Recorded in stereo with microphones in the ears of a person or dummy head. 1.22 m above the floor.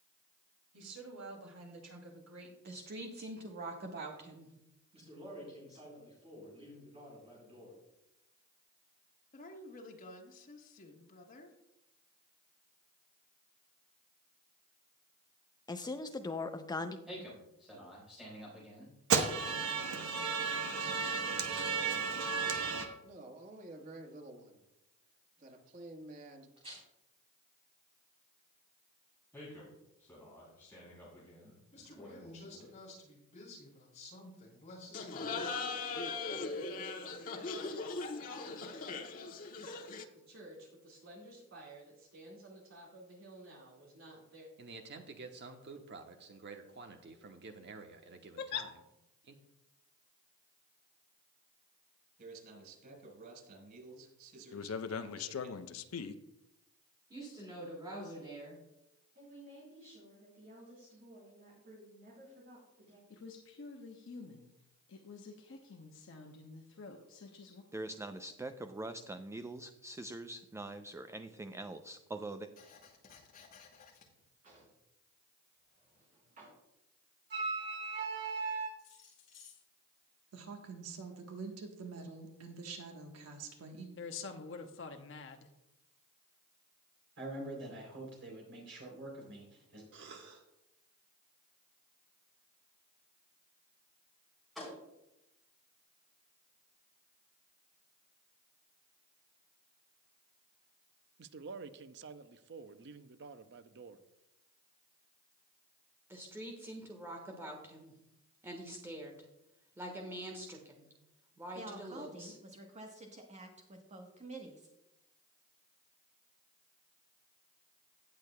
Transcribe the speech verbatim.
He stood a while behind the trunk of a great... The street seemed to rock about him. Mister Lorry came silently forward, leading the daughter by the door. But are you really going so soon, brother? As soon as the door of Gandhi... Take him, said I, standing up again. No, only a very little one. That a plain man... Take him, said I, standing up again. Mister Winchester has to be busy about something. Bless his The church with the slender spire that stands on the top of the hill now was not there. In the attempt to get some food products in greater quantity from a given area at a given time, in there is not a speck of rust on needles, scissors... He was evidently struggling to speak. Used to know the Rouser there. And we may be sure that the eldest boy in that group never forgot the day. It was purely human. It was a kecking sound in the throat, such as one. There is not a speck of rust on needles, scissors, knives, or anything else, although they... The Hawkins saw the glint of the metal and the shadow cast by each. There is some who would have thought him mad. I remember that I hoped they would make short work of me as... Mister Lorry came silently forward, leading the daughter by the door. The street seemed to rock about him, and he stared, like a man stricken. Why the alcalde was requested to act with both committees.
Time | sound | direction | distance
0.7 | a woman speaking | 75° right (ahead or behind) | 2.5 m
2.6 | a woman speaking | 45° right (ahead or behind) | 1.5 m
4.9 | a man speaking | 30° right (ahead or behind) | 4.5 m
9.3 | a woman speaking | 45° left (ahead or behind) | 1.2 m
15.7 | a woman speaking | 20° left (ahead or behind) | 0.6 m
17.1 | a man speaking | centre (ahead or behind) | 4.5 m
19.1 | an alarm | 70° right (ahead or behind) | 1.0 m
23.0 | a man speaking | 45° right (ahead or behind) | 1.6 m
26.6 | tearing paper | 25° right (ahead or behind) | 3.5 m
29.3 | a man speaking | 10° left (ahead or behind) | 3 m
31.7 | a man speaking | 35° left (ahead or behind) | 4 m
34.9 | laughter | 45° left (ahead or behind) | 0.9 m
40.1 | a woman speaking | 65° right (ahead or behind) | 2 m
44.6 | a man speaking | 50° right (ahead or behind) | 1.0 m
48.4 | a giggle | 55° left (ahead or behind) | 0.8 m
52.2 | a man speaking | 55° right (ahead or behind) | 5 m
54.5 | a man speaking | 85° left | 0.7 m
57.1 | a woman speaking | 20° right (ahead or behind) | 2.5 m
59.1 | a woman speaking | 50° right (ahead or behind) | 4 m
63.1 | a woman speaking | 65° left (ahead or behind) | 0.9 m
67.7 | a man speaking | 10° right (ahead or behind) | 0.5 m
72.6 | writing | 45° left (ahead or behind) | 1.1 m
74.4 | a drawer | 40° right (ahead or behind) | 4.5 m
77.3 | a flute | 60° right (ahead or behind) | 3.5 m
78.8 | keys jangling | 40° left (ahead or behind) | 2.5 m
80.3 | a woman speaking | 70° right (ahead or behind) | 1.3 m
84.0 | a man speaking | 60° left (ahead or behind) | 0.8 m
87.2 | a man speaking | 65° right (ahead or behind) | 3.5 m
89.9 | a cough | 60° right (ahead or behind) | 0.9 m
94.5 | a thud | centre (ahead or behind) | 4.5 m
101.2 | a man speaking | 50° right (ahead or behind) | 0.5 m
106.1 | a woman speaking | 10° right (ahead or behind) | 1.4 m
111.5 | a woman speaking | 35° right (ahead or behind) | 1.2 m